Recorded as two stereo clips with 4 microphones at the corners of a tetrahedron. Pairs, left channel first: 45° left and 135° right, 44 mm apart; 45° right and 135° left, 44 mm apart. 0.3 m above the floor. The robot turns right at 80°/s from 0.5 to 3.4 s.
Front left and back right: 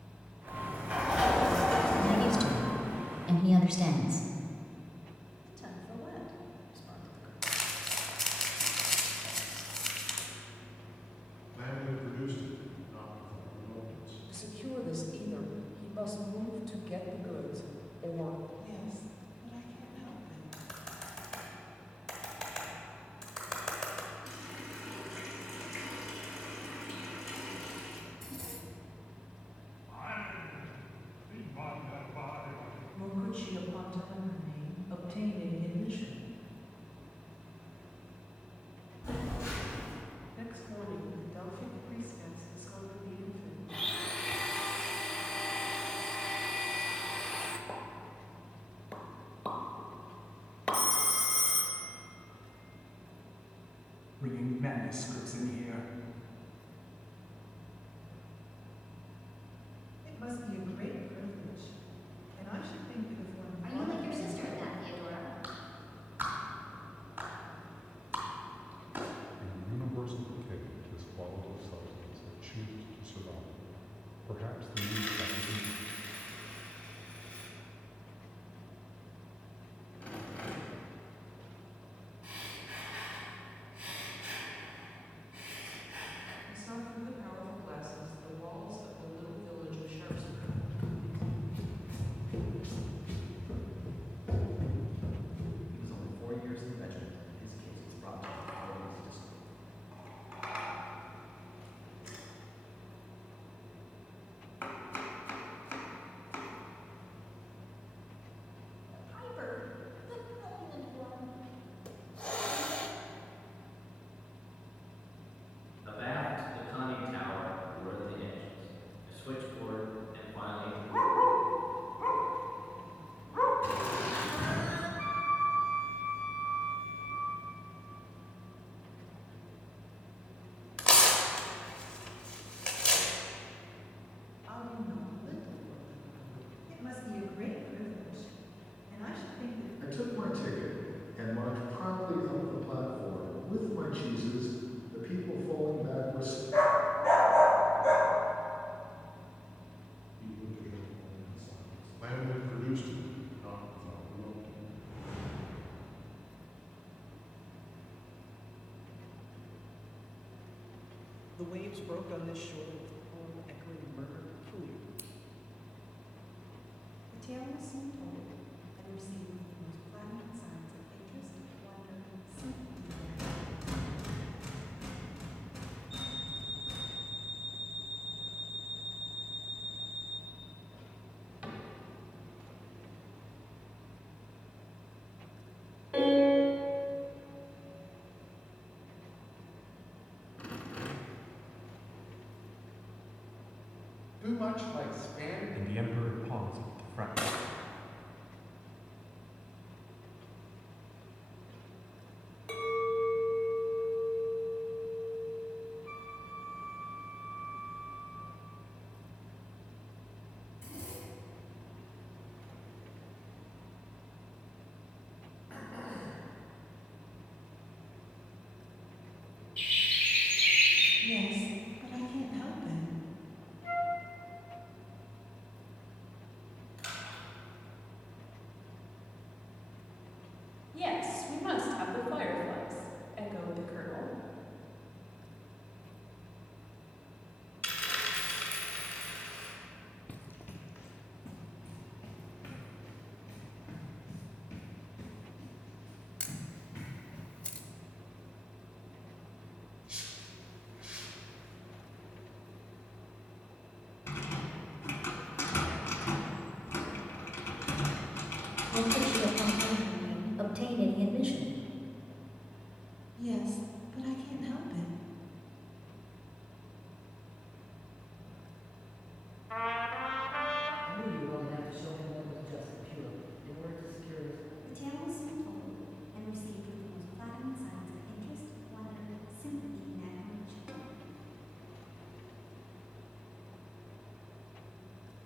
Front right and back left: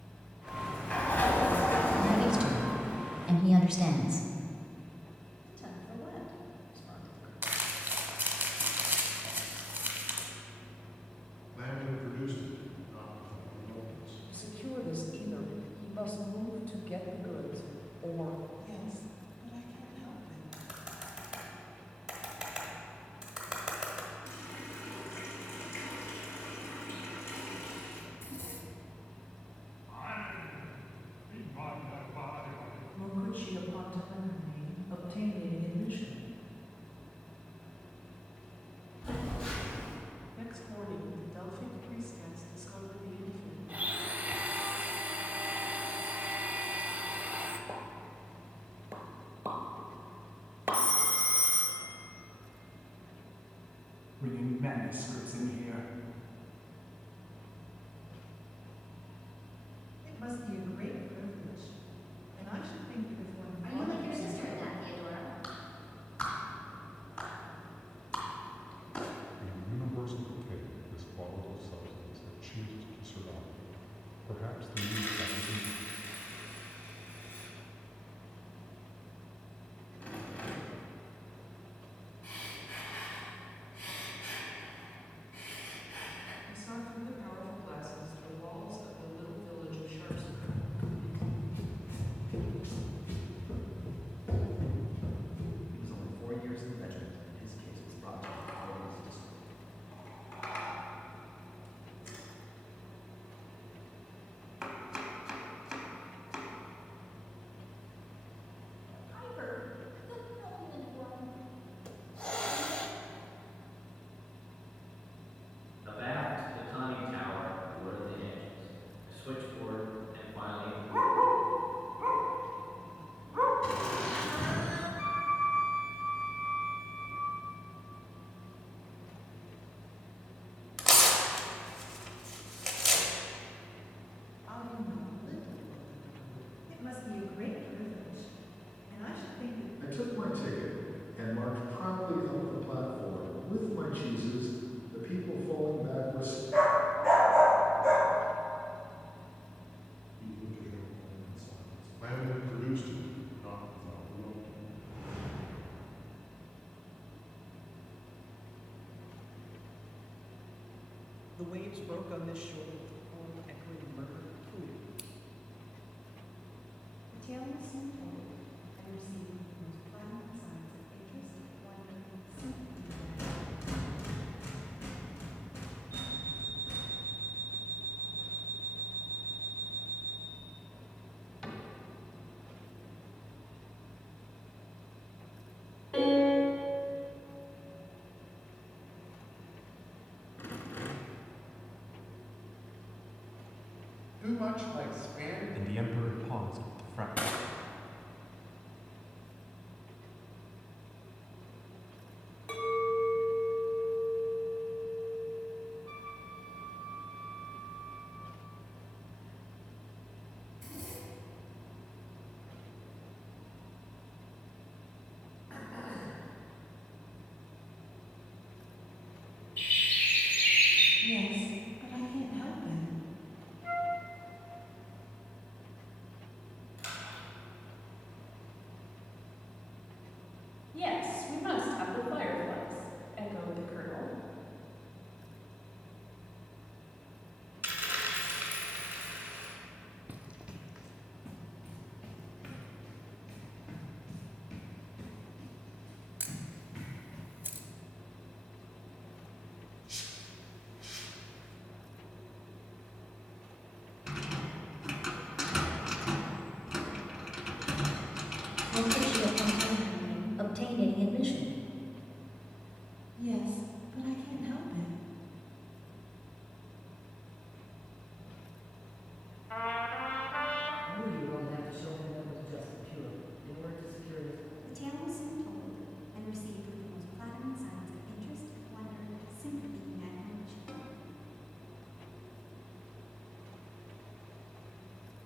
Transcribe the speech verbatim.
I'm used to it, and he understands. Time for what? Plan to produce it, not reluctance. To secure this, either he must move to get the goods, or yes, but I can't help it. Nor could she, upon telling her name, obtain any admission. Next morning, the Delphic priestess discovered the infant. Bringing manuscripts in here. It must be a great privilege. And I should think that if one... Are you like your sister in that, Theodora? A universal decay is volatile substance that chooses to survive. Perhaps the new second. Aside from the powerful glasses, the walls of the little village of Sharpsburg. He was only four years in the regiment, and his case was brought to the authorities of district. Piper, the brilliant one. Abaft, the conning tower were the engines, a switchboard, and finally I know little. It must be a great privilege. And I should think that... I took my ticket and marched proudly up the platform with my cheeses, the people falling back were... He looked at him in silence. Landon produced it, not without reluctance. The waves broke on this shore with the horn echoing murder peculiar. The tale was soon told, and received the most flattering signs of interest, wonder, sympathy. Too much like Spain. And the emperor paused at the front. Yes, but I can't help it. Yes, we must have the fireflies, echoed the colonel. How could she obtain any admission? Yes, but I can't help it. I knew you were going to have to show him that was just and pure, in order to secure it. The tale was soon told, and received with the most flattering signs of interest, wonder, sympathy, and admiration.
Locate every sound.
0.5 s a sliding door: 135° right, 1.2 m; by 3.0 s 60° left, 1.2 m
2.0 s a woman speaking: 70° left, 0.9 m; by 4.3 s straight behind, 0.9 m
5.5 s a woman speaking: 25° right, 1.6 m
7.4 s crumpling: 115° left, 1.1 m
11.6 s a man speaking: 30° left, 3 m
14.3 s a woman speaking: 30° right, 1.1 m
18.6 s a woman speaking: 20° left, 1.4 m
20.5 s typing on a keyboard: 90° left, 1.2 m
24.2 s a running tap: 50° right, 2.5 m
28.1 s a zipper: 40° right, 0.9 m
29.9 s singing: straight ahead, 0.9 m
33.0 s a woman speaking: 15° right, 1.9 m
39.0 s a phone buzzing: 35° left, 3 m
40.4 s a woman speaking: 25° left, 1.6 m
43.7 s a blender: 110° left, 0.5 m
47.7 s a pop: 100° left, 1.0 m
50.7 s a phone ringing: 50° right, 1.2 m
54.2 s a man speaking: 100° left, 1.8 m
60.0 s a woman speaking: 65° left, 1.8 m
63.6 s a woman speaking: 45° right, 3 m
65.4 s a clap: 95° right, 2 m
69.4 s a man speaking: 110° right, 1.1 m
74.8 s a dropped coin: 15° right, 1.5 m
80.0 s a rattle: straight ahead, 1.1 m
82.2 s breathing: 75° right, 1.7 m
86.5 s a woman speaking: 75° right, 2 m
90.1 s running footsteps: 5° right, 1.1 m; by 95.5 s 15° right, 4.5 m
95.7 s a man speaking: 5° left, 2 m
98.2 s a running tap: 65° right, 2.5 m
104.6 s chopping: 60° left, 1.0 m
108.9 s a woman speaking: 35° right, 2 m
111.8 s a hiss: straight ahead, 0.6 m
115.8 s a man speaking: 65° left, 3 m
120.9 s a dog barking: 95° left, 1.2 m
123.6 s laughter: 25° left, 2 m
125.0 s a flute: 40° left, 2 m
130.8 s tearing paper: 25° left, 1.0 m
134.5 s a woman speaking: 75° right, 1.9 m
136.7 s a woman speaking: 30° right, 2.5 m
139.8 s a man speaking: 15° right, 2.5 m
146.5 s a dog barking: 40° left, 2.5 m
150.2 s a man speaking: 45° left, 1.2 m
152.0 s a man speaking: 50° right, 2.0 m
154.7 s a whoosh: 65° left, 2.5 m
161.4 s a man speaking: 100° left, 0.9 m
165.0 s scissors: 145° right, 0.6 m
167.1 s a woman speaking: 35° right, 0.9 m
172.3 s a rattle: 50° right, 2 m
175.9 s an alarm clock: 45° right, 3 m
181.4 s a cupboard door: 105° right, 1.5 m
185.9 s a piano: 75° right, 2.5 m
190.4 s a rattle: 15° right, 0.6 m
194.2 s a woman speaking: 80° left, 1.5 m
195.6 s a man speaking: 125° right, 1.1 m
197.2 s crushing: 15° right, 0.8 m
202.5 s a clink: 10° right, 0.9 m
205.9 s a flute: 65° right, 1.0 m
210.5 s a zipper: 40° left, 1.8 m
215.5 s throat clearing: straight ahead, 1.7 m
219.6 s a bird: 15° right, 2 m
221.0 s a woman speaking: 50° right, 1.2 m
223.6 s a flute: 70° left, 2 m
226.8 s a splash: 30° right, 3 m
230.7 s a woman speaking: 25° right, 1.6 m
237.6 s a dropped coin: 90° left, 1.4 m
240.1 s running footsteps: 90° left, 0.5 m; by 247.2 s 35° left, 5.5 m
246.2 s a camera shutter: 100° left, 0.6 m
249.8 s a whoosh: 120° right, 1.4 m
254.1 s a rattle: 55° left, 0.7 m
258.7 s a woman speaking: 90° right, 1.2 m
263.2 s a woman speaking: 115° left, 1.7 m
269.5 s a trumpet: 25° right, 0.9 m
270.9 s a man speaking: 80° right, 2.5 m
274.7 s a woman speaking: 45° left, 2 m
280.7 s a snare drum: 80° right, 1.1 m